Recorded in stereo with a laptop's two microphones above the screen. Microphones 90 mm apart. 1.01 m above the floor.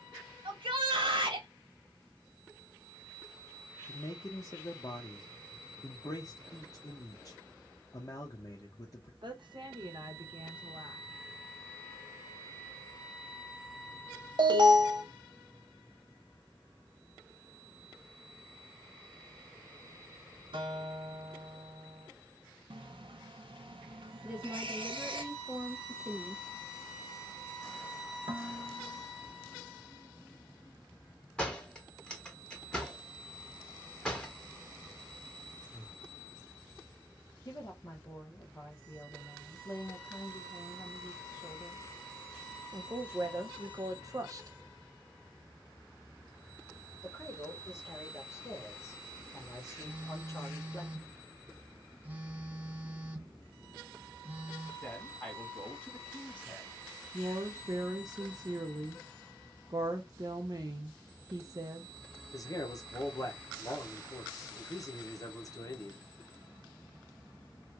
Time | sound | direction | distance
0.5 | a shout | 70° right (ahead or behind) | 1.3 m
3.9 | a man speaking | 45° left (ahead or behind) | 0.5 m
9.2 | a woman speaking | 60° right (ahead or behind) | 0.9 m
14.4 | an alarm | 60° right (ahead or behind) | 1.1 m
20.5 | a guitar | 70° right (ahead or behind) | 0.7 m
22.7 | a running tap | 70° right (ahead or behind) | 0.5 m
24.2 | a woman speaking | 10° right (ahead or behind) | 0.7 m
28.3 | dishes clattering | 75° right (ahead or behind) | 0.8 m
31.4 | a door slam | 10° left (ahead or behind) | 1.2 m
35.7 | breathing | 20° left (ahead or behind) | 1.3 m
37.5 | a woman speaking | 40° left (ahead or behind) | 0.9 m
42.7 | a woman speaking | 40° right (ahead or behind) | 0.6 m
47.0 | a man speaking | 30° left (ahead or behind) | 0.8 m
49.8 | a phone buzzing | 20° right (ahead or behind) | 0.7 m
54.8 | a man speaking | 15° left (ahead or behind) | 1.8 m
57.1 | a woman speaking | 45° right (ahead or behind) | 0.5 m
62.3 | a man speaking | 40° left (ahead or behind) | 0.8 m